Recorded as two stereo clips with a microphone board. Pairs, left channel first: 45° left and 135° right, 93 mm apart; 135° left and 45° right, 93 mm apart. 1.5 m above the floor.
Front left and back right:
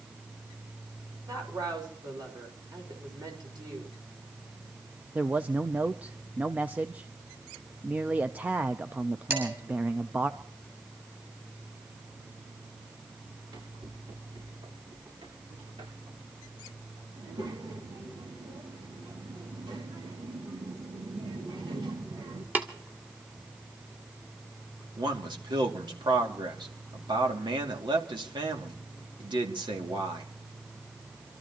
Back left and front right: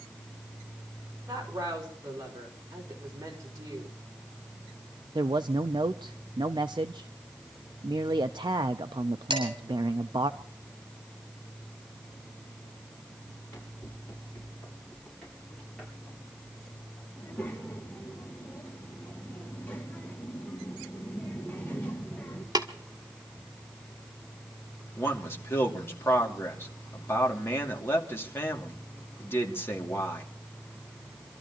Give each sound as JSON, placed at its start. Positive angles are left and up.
{"t": 1.2, "sound": "a woman speaking", "azimuth_deg": -95, "distance_m": 5.5}
{"t": 5.2, "sound": "a man speaking", "azimuth_deg": -65, "distance_m": 0.6}
{"t": 9.3, "sound": "dishes clattering", "azimuth_deg": -70, "distance_m": 7.0}
{"t": 13.3, "sound": "running footsteps", "azimuth_deg": -170, "distance_m": 7.5}
{"t": 17.2, "sound": "a child speaking", "azimuth_deg": -155, "distance_m": 2.5}
{"t": 22.6, "sound": "tapping", "azimuth_deg": -70, "distance_m": 1.6}
{"t": 25.0, "sound": "a man speaking", "azimuth_deg": -160, "distance_m": 2.5}